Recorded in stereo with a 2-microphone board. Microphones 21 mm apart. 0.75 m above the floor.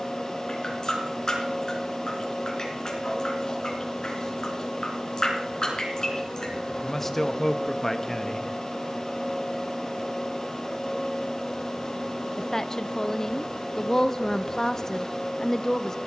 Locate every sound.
0.5 s a running tap: 40° left (ahead or behind), 5.5 m
6.8 s a man speaking: 20° left (ahead or behind), 0.9 m
12.4 s a woman speaking: 25° left (ahead or behind), 0.5 m